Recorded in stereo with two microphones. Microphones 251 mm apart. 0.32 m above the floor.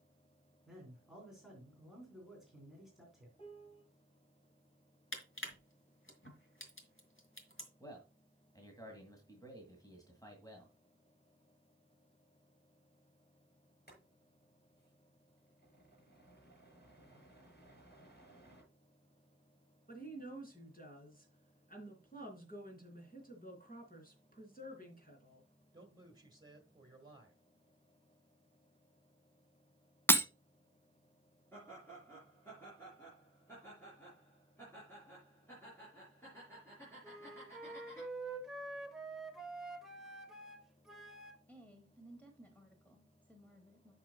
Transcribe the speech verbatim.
Then, all of a sudden, along through the woods came Nettie Stubtail. Well, and your guardian must be brave if he is to fight well. But he knows who does, and the plums go into Mahita Bill Cropper's preserving kettle. Don't move, she said, or you're live. A, an indefinite article, said Margaret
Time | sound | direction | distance
0.7 | a man speaking | centre (ahead or behind) | 3.5 m
3.4 | a piano | 25° left (ahead or behind) | 2 m
5.1 | crushing | 50° left (ahead or behind) | 2 m
7.8 | a man speaking | 15° left (ahead or behind) | 1.9 m
13.9 | boiling | 40° left (ahead or behind) | 6 m
19.9 | a woman speaking | 35° left (ahead or behind) | 3.5 m
25.7 | a man speaking | 15° right (ahead or behind) | 1.9 m
30.1 | breaking glass | 10° left (ahead or behind) | 0.7 m
31.5 | laughter | 10° left (ahead or behind) | 4.5 m
37.0 | a flute | centre (ahead or behind) | 1.3 m
41.5 | a woman speaking | 5° left (ahead or behind) | 1.4 m